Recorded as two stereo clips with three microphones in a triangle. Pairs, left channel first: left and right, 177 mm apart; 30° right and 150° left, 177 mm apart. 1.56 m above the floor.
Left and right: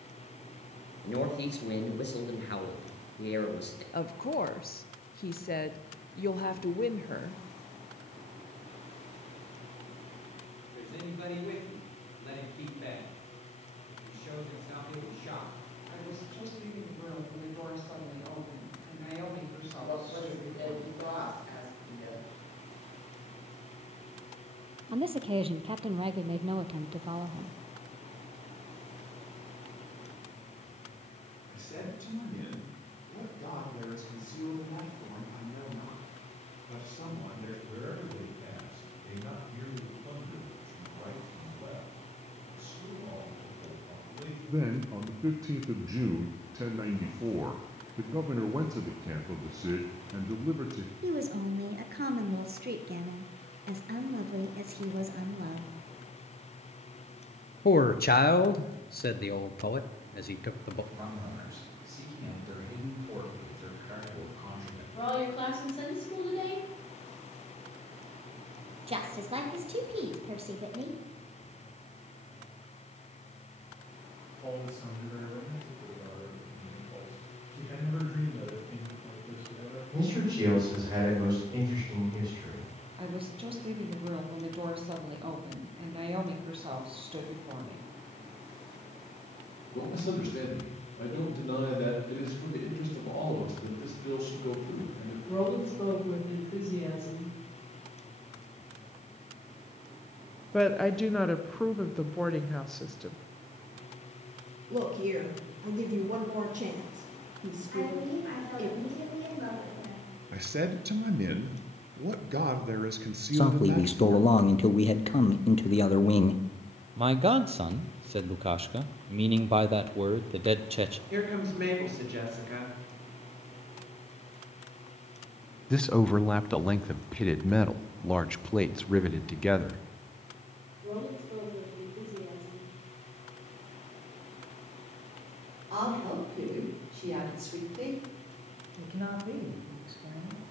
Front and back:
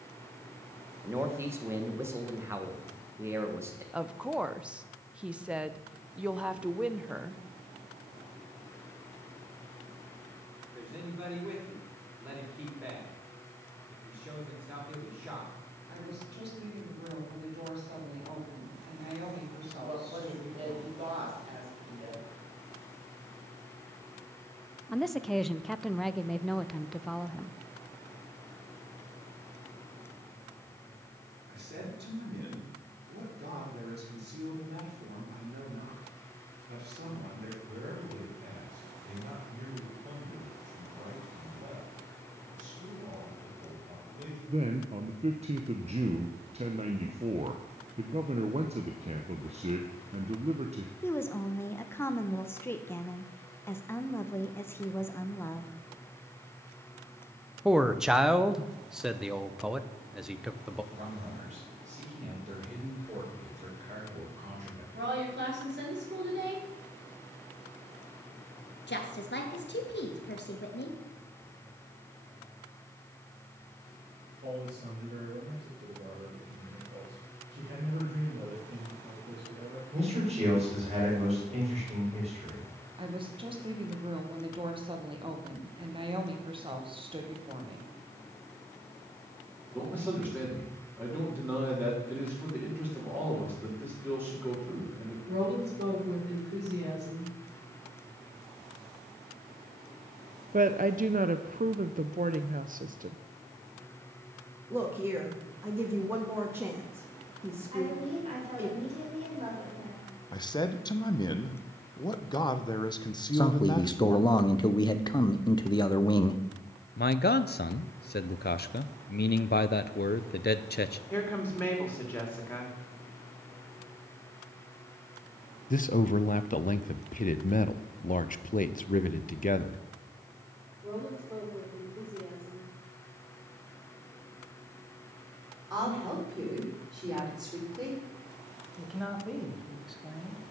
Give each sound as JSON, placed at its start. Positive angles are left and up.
{"t": 1.0, "sound": "a man speaking", "azimuth_deg": 75, "distance_m": 1.5}
{"t": 3.9, "sound": "a woman speaking", "azimuth_deg": 65, "distance_m": 0.7}
{"t": 10.6, "sound": "a man speaking", "azimuth_deg": 70, "distance_m": 4.5}
{"t": 15.9, "sound": "a woman speaking", "azimuth_deg": 165, "distance_m": 6.5}
{"t": 19.8, "sound": "a woman speaking", "azimuth_deg": 95, "distance_m": 4.0}
{"t": 24.9, "sound": "a woman speaking", "azimuth_deg": -120, "distance_m": 0.5}
{"t": 31.5, "sound": "a man speaking", "azimuth_deg": 135, "distance_m": 4.0}
{"t": 37.7, "sound": "a man speaking", "azimuth_deg": -165, "distance_m": 6.0}
{"t": 44.5, "sound": "a man speaking", "azimuth_deg": -160, "distance_m": 0.9}
{"t": 51.0, "sound": "a woman speaking", "azimuth_deg": -105, "distance_m": 1.0}
{"t": 57.6, "sound": "a man speaking", "azimuth_deg": 65, "distance_m": 0.8}
{"t": 60.9, "sound": "a man speaking", "azimuth_deg": -160, "distance_m": 5.5}
{"t": 64.9, "sound": "a woman speaking", "azimuth_deg": 150, "distance_m": 4.5}
{"t": 68.9, "sound": "a woman speaking", "azimuth_deg": -35, "distance_m": 2.0}
{"t": 74.4, "sound": "a man speaking", "azimuth_deg": 165, "distance_m": 3.5}
{"t": 79.9, "sound": "a man speaking", "azimuth_deg": -155, "distance_m": 6.0}
{"t": 83.0, "sound": "a woman speaking", "azimuth_deg": -150, "distance_m": 2.0}
{"t": 89.7, "sound": "a man speaking", "azimuth_deg": 70, "distance_m": 4.0}
{"t": 95.3, "sound": "a woman speaking", "azimuth_deg": 165, "distance_m": 6.0}
{"t": 100.5, "sound": "a woman speaking", "azimuth_deg": 180, "distance_m": 0.6}
{"t": 104.7, "sound": "a woman speaking", "azimuth_deg": -135, "distance_m": 1.9}
{"t": 107.7, "sound": "a woman speaking", "azimuth_deg": 95, "distance_m": 4.5}
{"t": 110.3, "sound": "a man speaking", "azimuth_deg": -95, "distance_m": 0.9}
{"t": 113.3, "sound": "a man speaking", "azimuth_deg": 35, "distance_m": 0.6}
{"t": 117.0, "sound": "a man speaking", "azimuth_deg": -35, "distance_m": 0.6}
{"t": 121.1, "sound": "a woman speaking", "azimuth_deg": -110, "distance_m": 3.0}
{"t": 125.7, "sound": "a man speaking", "azimuth_deg": 5, "distance_m": 0.5}
{"t": 130.8, "sound": "a woman speaking", "azimuth_deg": -140, "distance_m": 5.0}
{"t": 135.7, "sound": "a woman speaking", "azimuth_deg": -140, "distance_m": 5.5}
{"t": 138.8, "sound": "a man speaking", "azimuth_deg": -125, "distance_m": 2.0}